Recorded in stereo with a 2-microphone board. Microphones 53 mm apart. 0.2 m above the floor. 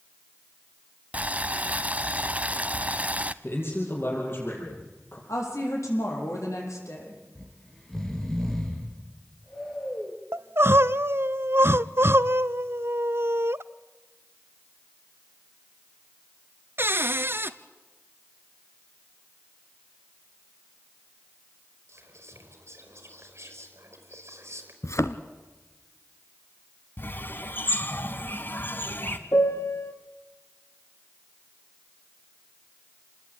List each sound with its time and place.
1.1 s boiling: 30° right (ahead or behind), 0.8 m
3.4 s a man speaking: 45° left (ahead or behind), 5.5 m
5.3 s a woman speaking: 75° left (ahead or behind), 8 m
7.3 s snoring: 10° left (ahead or behind), 3.5 m
10.3 s crying: 50° right (ahead or behind), 0.6 m
16.8 s a cupboard door: 50° right (ahead or behind), 0.9 m
21.9 s whispering: 60° right (ahead or behind), 5 m
24.8 s a thud: 70° left (ahead or behind), 1.1 m
27.0 s a bird: 40° left (ahead or behind), 1.7 m
29.3 s a piano: 70° left (ahead or behind), 1.8 m